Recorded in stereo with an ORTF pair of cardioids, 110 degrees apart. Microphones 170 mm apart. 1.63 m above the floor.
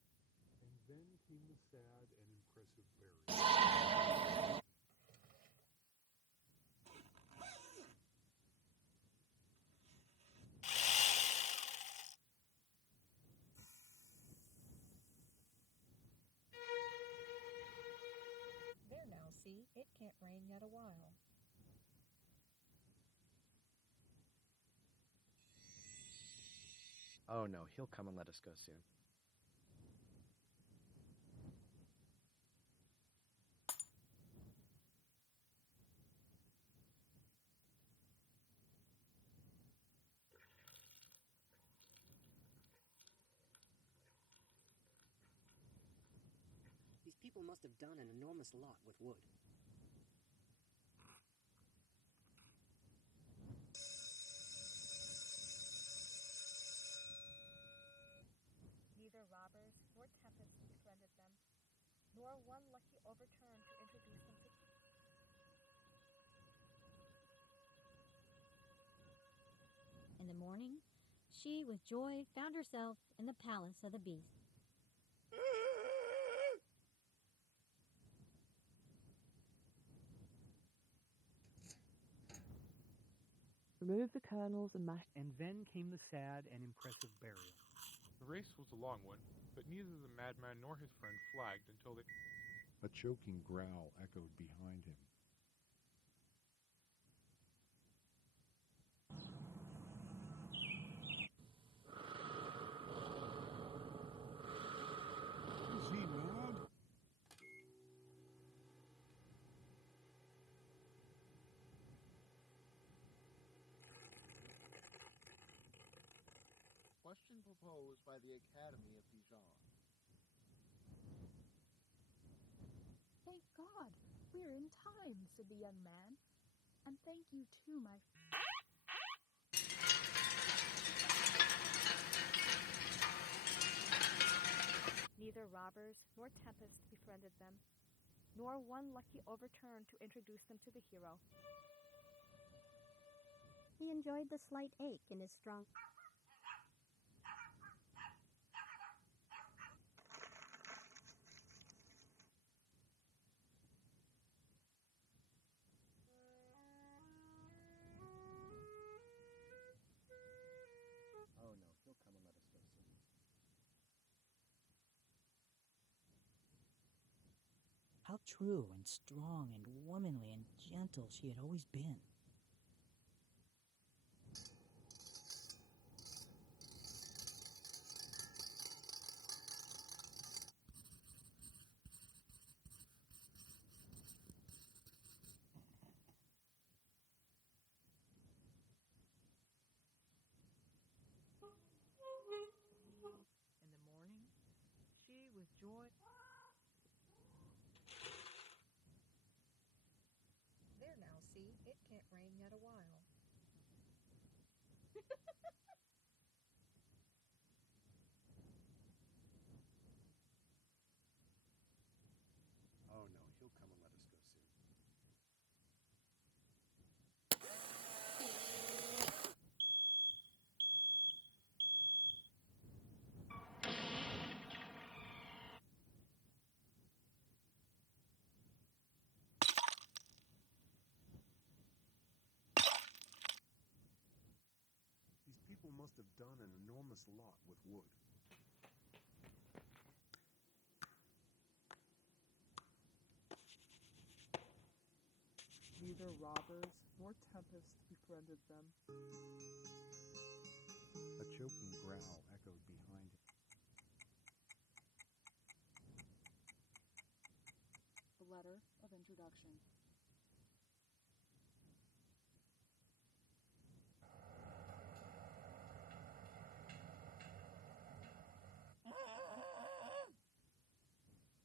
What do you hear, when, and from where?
0.6 s a man speaking: 30° left; by 3.4 s 10° right
3.3 s a shout: 35° right
4.9 s a drawer: 65° right
6.8 s a zipper: 40° right
10.6 s sawing: 45° left
13.6 s a hiss: 15° left
16.5 s a violin: 70° left
18.8 s a woman speaking: 35° right
25.4 s a chime: 55° right
27.3 s a man speaking: 5° right
33.7 s breaking glass: 35° left
40.3 s a running tap: 5° left
47.0 s a man speaking: 50° right
51.0 s tearing paper: 10° right
53.7 s a bell: 20° left
59.0 s a woman speaking: 10° right
63.5 s a violin: 10° right
70.2 s a woman speaking: 30° left
75.3 s a scream: 65° right
81.4 s a cupboard door: straight ahead
83.8 s a woman speaking: 10° right
85.2 s a man speaking: 10° right
86.8 s chewing: 35° right
88.2 s a man speaking: 5° left
91.0 s an alarm clock: 65° right
92.8 s a man speaking: 55° left
99.1 s a bird: 15° right
101.4 s breathing: 30° right
105.7 s a man speaking: 40° right
107.2 s a microwave: straight ahead
113.8 s tearing paper: 15° left
117.0 s a man speaking: 30° left
123.3 s a woman speaking: 25° left
128.2 s an alarm: 10° right
129.5 s a chime: 65° left
135.2 s a woman speaking: 10° left
141.3 s a violin: 35° left
143.8 s a woman speaking: 15° left
145.8 s a dog barking: 55° right
150.0 s crumpling: 15° right
156.1 s a flute: 50° right
161.4 s a man speaking: 25° right
168.1 s a man speaking: 35° right
174.3 s a clink: 25° right
180.7 s writing: 25° right
185.5 s crumpling: 45° right
191.4 s a squeak: 10° right
193.6 s a woman speaking: 10° right
196.0 s a cat meowing: 10° left
197.8 s crushing: 35° left
200.7 s a woman speaking: 65° right
204.9 s a giggle: 5° left
212.9 s a man speaking: 70° right
217.3 s a camera shutter: 35° right
219.6 s a fire alarm: 65° right
223.3 s a door slam: 5° left
229.4 s breaking glass: 40° right
235.3 s a man speaking: 20° left
238.2 s running footsteps: 5° left
240.1 s a clap: 40° left
245.8 s a woman speaking: 20° left
248.9 s a guitar: 20° right
251.2 s a man speaking: 15° left
253.3 s ticking: 15° left
258.2 s a woman speaking: 25° left
264.0 s a sliding door: 60° right
268.9 s a scream: 30° right